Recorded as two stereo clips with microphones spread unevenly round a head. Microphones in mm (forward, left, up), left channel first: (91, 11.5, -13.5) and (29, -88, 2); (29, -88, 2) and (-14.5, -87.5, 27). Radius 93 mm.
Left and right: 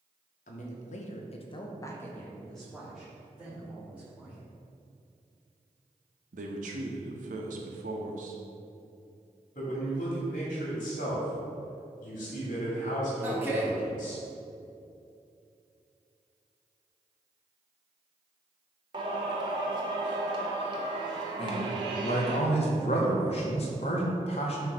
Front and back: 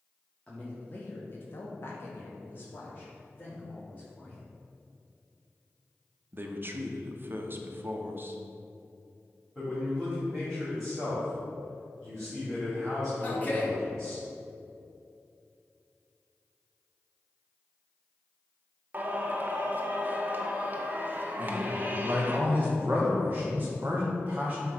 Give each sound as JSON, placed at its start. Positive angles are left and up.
{"t": 0.5, "sound": "a man speaking", "azimuth_deg": 80, "distance_m": 1.3}
{"t": 6.3, "sound": "a man speaking", "azimuth_deg": -140, "distance_m": 1.0}
{"t": 9.6, "sound": "a man speaking", "azimuth_deg": 90, "distance_m": 2.5}
{"t": 13.2, "sound": "a man speaking", "azimuth_deg": -50, "distance_m": 1.6}
{"t": 18.9, "sound": "singing", "azimuth_deg": -170, "distance_m": 0.7}
{"t": 21.4, "sound": "a man speaking", "azimuth_deg": 100, "distance_m": 1.1}